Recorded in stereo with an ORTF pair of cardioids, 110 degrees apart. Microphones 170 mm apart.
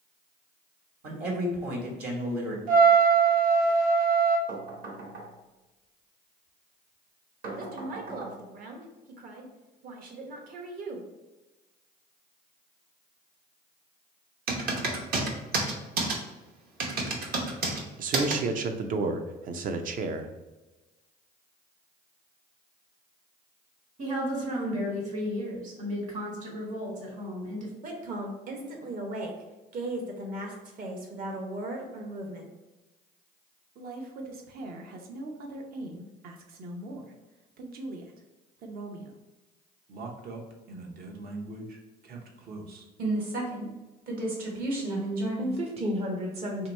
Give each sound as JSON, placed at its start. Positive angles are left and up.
{"t": 1.0, "sound": "a man speaking", "azimuth_deg": -70, "distance_m": 1.4}
{"t": 2.7, "sound": "a trumpet", "azimuth_deg": -55, "distance_m": 0.6}
{"t": 4.5, "sound": "knocking", "azimuth_deg": -55, "distance_m": 1.3}
{"t": 7.5, "sound": "a woman speaking", "azimuth_deg": -55, "distance_m": 1.0}
{"t": 14.5, "sound": "typing on a keyboard", "azimuth_deg": -60, "distance_m": 0.9}
{"t": 18.0, "sound": "a man speaking", "azimuth_deg": -55, "distance_m": 0.5}
{"t": 24.0, "sound": "a woman speaking", "azimuth_deg": -45, "distance_m": 1.4}
{"t": 27.8, "sound": "a woman speaking", "azimuth_deg": -55, "distance_m": 1.1}
{"t": 33.8, "sound": "a woman speaking", "azimuth_deg": -60, "distance_m": 0.8}
{"t": 39.9, "sound": "a man speaking", "azimuth_deg": -65, "distance_m": 0.9}
{"t": 43.0, "sound": "a woman speaking", "azimuth_deg": -65, "distance_m": 1.5}
{"t": 45.4, "sound": "a woman speaking", "azimuth_deg": -40, "distance_m": 0.7}